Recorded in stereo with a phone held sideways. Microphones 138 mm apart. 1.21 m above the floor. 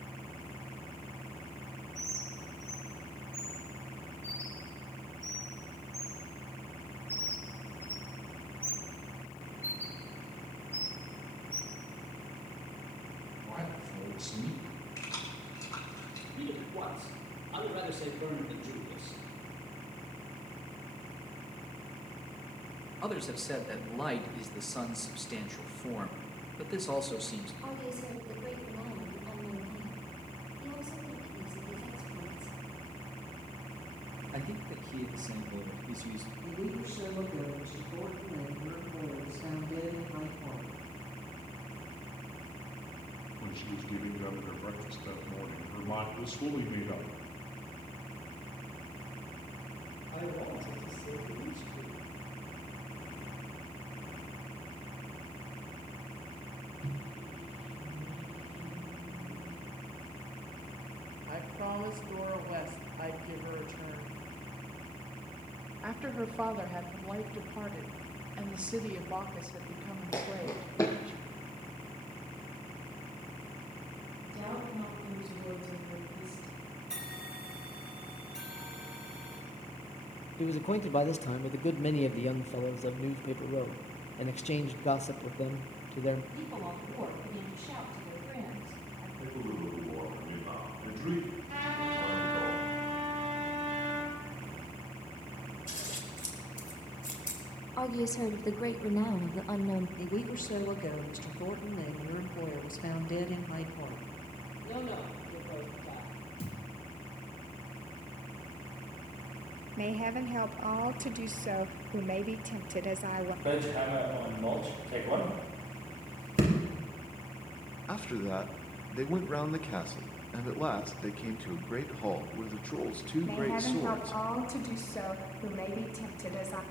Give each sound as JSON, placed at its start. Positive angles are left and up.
{"t": 1.9, "sound": "a bird", "side_deg": -60, "distance_m": 9.5}
{"t": 7.1, "sound": "a bird", "side_deg": -15, "distance_m": 1.2}
{"t": 13.4, "sound": "a man speaking", "side_deg": -5, "distance_m": 7.0}
{"t": 15.0, "sound": "keys jangling", "side_deg": 25, "distance_m": 3.5}
{"t": 16.3, "sound": "a man speaking", "side_deg": -60, "distance_m": 4.5}
{"t": 23.0, "sound": "a man speaking", "side_deg": 0, "distance_m": 1.8}
{"t": 27.6, "sound": "a woman speaking", "side_deg": -5, "distance_m": 5.0}
{"t": 34.3, "sound": "a man speaking", "side_deg": -70, "distance_m": 1.6}
{"t": 36.4, "sound": "a woman speaking", "side_deg": -25, "distance_m": 3.0}
{"t": 43.4, "sound": "a man speaking", "side_deg": 40, "distance_m": 2.5}
{"t": 50.1, "sound": "a man speaking", "side_deg": 85, "distance_m": 6.0}
{"t": 56.8, "sound": "a microwave", "side_deg": -45, "distance_m": 0.9}
{"t": 61.3, "sound": "a woman speaking", "side_deg": -85, "distance_m": 1.2}
{"t": 65.8, "sound": "a woman speaking", "side_deg": -10, "distance_m": 1.2}
{"t": 70.1, "sound": "footsteps", "side_deg": 25, "distance_m": 2.0}
{"t": 74.2, "sound": "a woman speaking", "side_deg": -45, "distance_m": 7.5}
{"t": 76.9, "sound": "a bell", "side_deg": -5, "distance_m": 6.5}
{"t": 80.4, "sound": "a man speaking", "side_deg": 55, "distance_m": 0.7}
{"t": 86.3, "sound": "a woman speaking", "side_deg": -25, "distance_m": 8.5}
{"t": 89.2, "sound": "a man speaking", "side_deg": -55, "distance_m": 8.0}
{"t": 91.5, "sound": "a trumpet", "side_deg": -70, "distance_m": 4.5}
{"t": 95.7, "sound": "scissors", "side_deg": 70, "distance_m": 2.0}
{"t": 97.8, "sound": "a woman speaking", "side_deg": 25, "distance_m": 0.9}
{"t": 100.0, "sound": "a woman speaking", "side_deg": 75, "distance_m": 1.3}
{"t": 104.6, "sound": "a woman speaking", "side_deg": 65, "distance_m": 4.0}
{"t": 106.4, "sound": "a thud", "side_deg": 45, "distance_m": 2.5}
{"t": 109.8, "sound": "a woman speaking", "side_deg": -70, "distance_m": 0.5}
{"t": 113.5, "sound": "hammering", "side_deg": -70, "distance_m": 3.5}
{"t": 117.9, "sound": "a man speaking", "side_deg": 10, "distance_m": 0.9}
{"t": 123.2, "sound": "a woman speaking", "side_deg": 20, "distance_m": 2.0}